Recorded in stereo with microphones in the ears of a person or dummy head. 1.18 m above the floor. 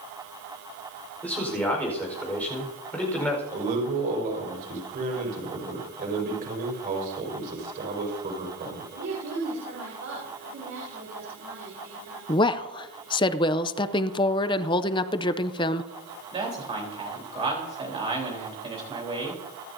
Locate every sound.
1.2 s a man speaking: 10° left (ahead or behind), 4.5 m
3.5 s a man speaking: 45° right (ahead or behind), 5 m
8.9 s a woman speaking: 80° right, 4 m
12.3 s a woman speaking: 20° left (ahead or behind), 0.5 m
16.3 s a man speaking: 30° right (ahead or behind), 4 m